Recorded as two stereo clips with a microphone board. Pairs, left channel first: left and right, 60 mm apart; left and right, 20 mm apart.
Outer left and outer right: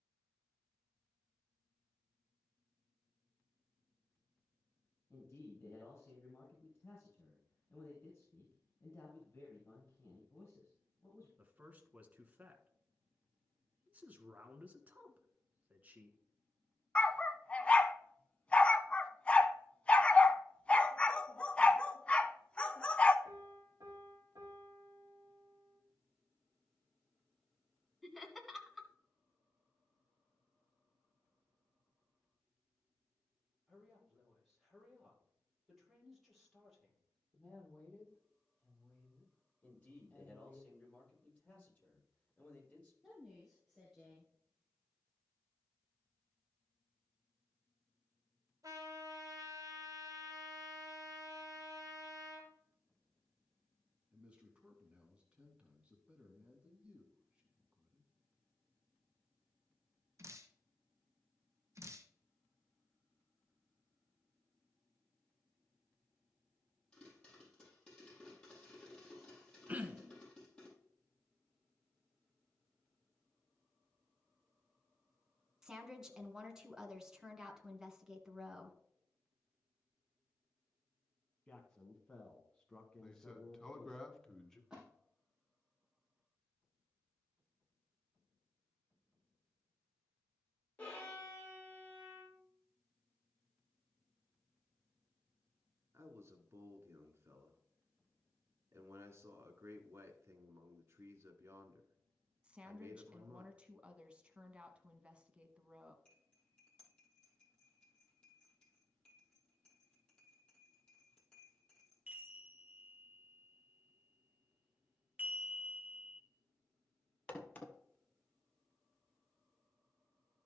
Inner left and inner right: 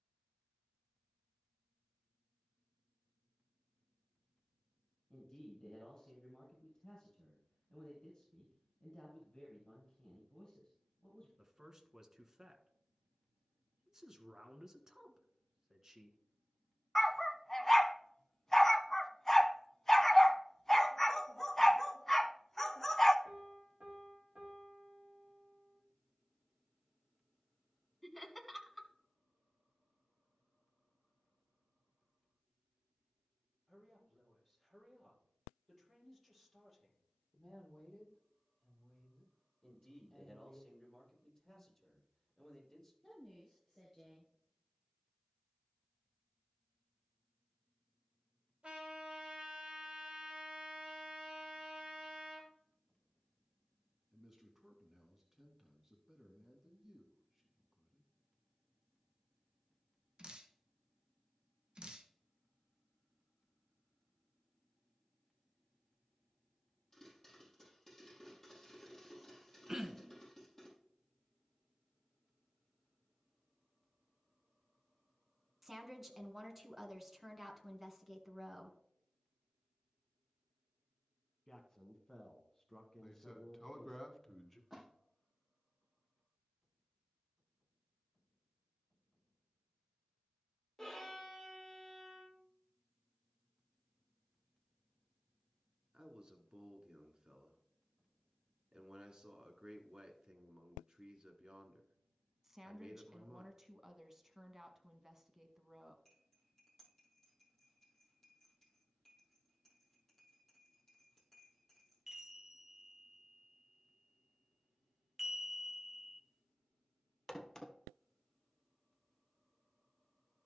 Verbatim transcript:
Indeed, they had all seemed remarkably taciturn, and when they did speak, endowed with very uncanny voices. What was The first was too fat. "He's as round as a tub," said she. Hurry up, Lewis, hurry up. The train is just starting. The man waited and waited Indeed, they had and all waited. seemed remarkably taciturn, and when they did speak, No news, said Jane. And Mister Torpenhow's ten times a better man than you, she concluded. Sandridge and one or two others turned out to investigate the row. Jackson fell, struck in They said several telegraph to... J- I was a bold young fellow, and when I saw a great white thing among the trees up yonder, Sandridge and one or two others turned out to investigate the row.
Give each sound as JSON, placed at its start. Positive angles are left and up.
{"t": 5.1, "sound": "a man speaking", "side_deg": 35, "distance_m": 3.5}
{"t": 11.4, "sound": "a man speaking", "side_deg": -25, "distance_m": 1.5}
{"t": 16.9, "sound": "a dog barking", "side_deg": 20, "distance_m": 0.6}
{"t": 23.2, "sound": "a piano", "side_deg": -65, "distance_m": 3.5}
{"t": 28.0, "sound": "laughter", "side_deg": 0, "distance_m": 1.3}
{"t": 33.7, "sound": "a woman speaking", "side_deg": 0, "distance_m": 5.0}
{"t": 37.3, "sound": "a woman speaking", "side_deg": 25, "distance_m": 4.5}
{"t": 39.6, "sound": "a man speaking", "side_deg": 25, "distance_m": 5.0}
{"t": 43.0, "sound": "a woman speaking", "side_deg": 0, "distance_m": 3.0}
{"t": 48.6, "sound": "a trumpet", "side_deg": -65, "distance_m": 4.0}
{"t": 54.1, "sound": "a man speaking", "side_deg": -20, "distance_m": 1.8}
{"t": 60.2, "sound": "dripping", "side_deg": -50, "distance_m": 1.2}
{"t": 66.9, "sound": "a pop", "side_deg": 15, "distance_m": 4.5}
{"t": 69.7, "sound": "throat clearing", "side_deg": -25, "distance_m": 1.0}
{"t": 75.6, "sound": "a woman speaking", "side_deg": -10, "distance_m": 1.7}
{"t": 81.5, "sound": "a man speaking", "side_deg": 15, "distance_m": 1.3}
{"t": 83.0, "sound": "a man speaking", "side_deg": 5, "distance_m": 1.5}
{"t": 84.7, "sound": "a splash", "side_deg": -10, "distance_m": 5.5}
{"t": 90.8, "sound": "a violin", "side_deg": 25, "distance_m": 4.5}
{"t": 95.9, "sound": "a man speaking", "side_deg": -45, "distance_m": 1.8}
{"t": 102.4, "sound": "a woman speaking", "side_deg": -20, "distance_m": 1.0}
{"t": 106.0, "sound": "cutlery clinking", "side_deg": 15, "distance_m": 3.0}
{"t": 112.1, "sound": "a chime", "side_deg": -25, "distance_m": 2.5}
{"t": 117.3, "sound": "a crack", "side_deg": 25, "distance_m": 1.4}